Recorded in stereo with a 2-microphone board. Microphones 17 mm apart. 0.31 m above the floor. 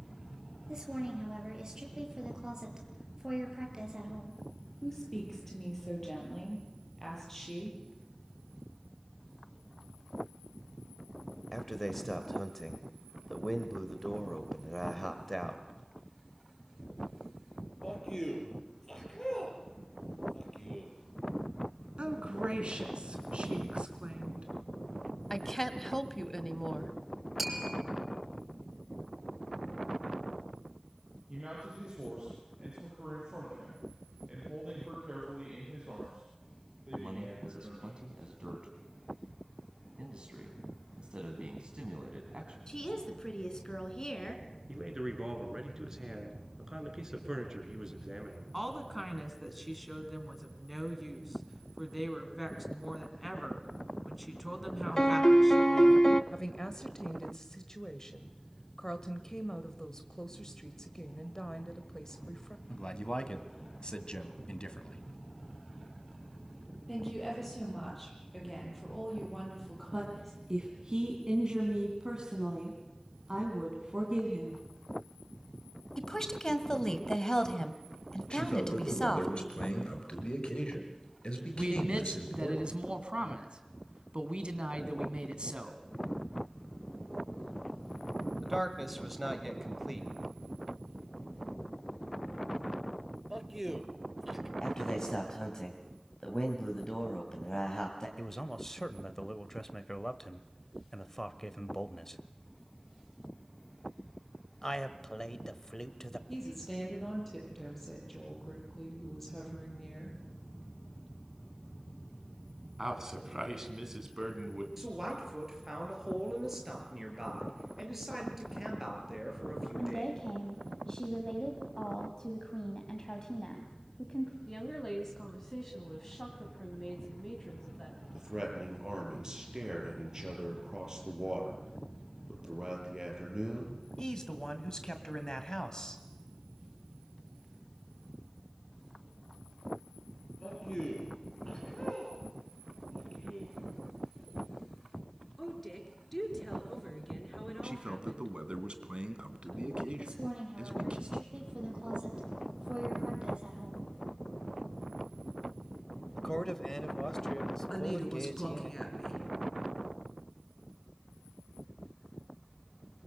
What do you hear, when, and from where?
0.7 s a woman speaking: 35° right (ahead or behind), 5.5 m
4.8 s a woman speaking: 15° left (ahead or behind), 9 m
11.5 s a man speaking: 10° left (ahead or behind), 1.6 m
17.8 s a man speaking: 25° left (ahead or behind), 8 m
22.0 s a woman speaking: 70° right (ahead or behind), 4 m
25.3 s a woman speaking: 20° left (ahead or behind), 1.7 m
27.4 s tapping: 10° right (ahead or behind), 5.5 m
31.3 s a man speaking: 40° right (ahead or behind), 8.5 m
37.0 s a man speaking: 65° right (ahead or behind), 2.5 m
42.7 s a woman speaking: 35° left (ahead or behind), 3.5 m
44.7 s a man speaking: 30° right (ahead or behind), 3.5 m
48.5 s a woman speaking: centre (ahead or behind), 3 m
55.0 s a piano: 35° left (ahead or behind), 0.8 m
56.3 s a woman speaking: 30° left (ahead or behind), 1.4 m
62.7 s a man speaking: 50° left (ahead or behind), 1.8 m
66.9 s a woman speaking: 5° left (ahead or behind), 10 m
69.9 s a woman speaking: 40° right (ahead or behind), 3 m
76.0 s a woman speaking: 30° left (ahead or behind), 1.9 m
78.3 s a man speaking: 65° left (ahead or behind), 5.5 m
81.5 s a man speaking: 65° right (ahead or behind), 3 m
88.4 s a man speaking: 10° right (ahead or behind), 2.0 m
93.3 s a man speaking: 15° right (ahead or behind), 0.9 m
94.6 s a man speaking: 35° left (ahead or behind), 2.5 m
98.2 s a man speaking: 20° left (ahead or behind), 1.3 m
104.6 s a man speaking: 30° left (ahead or behind), 1.4 m
106.3 s a woman speaking: 10° left (ahead or behind), 8.5 m
112.8 s a man speaking: 25° right (ahead or behind), 3.5 m
114.8 s a man speaking: 15° right (ahead or behind), 6 m
119.8 s a woman speaking: 30° left (ahead or behind), 2.5 m
124.5 s a woman speaking: 20° left (ahead or behind), 2 m
128.1 s a man speaking: 35° right (ahead or behind), 6.5 m
134.0 s a man speaking: 35° left (ahead or behind), 2.5 m
140.4 s a man speaking: 40° left (ahead or behind), 4.5 m
145.4 s a woman speaking: 10° left (ahead or behind), 5 m
147.6 s a man speaking: 65° right (ahead or behind), 2.5 m
150.0 s a woman speaking: 60° right (ahead or behind), 8 m
156.2 s a man speaking: 25° left (ahead or behind), 1.2 m
157.7 s a woman speaking: 20° left (ahead or behind), 4 m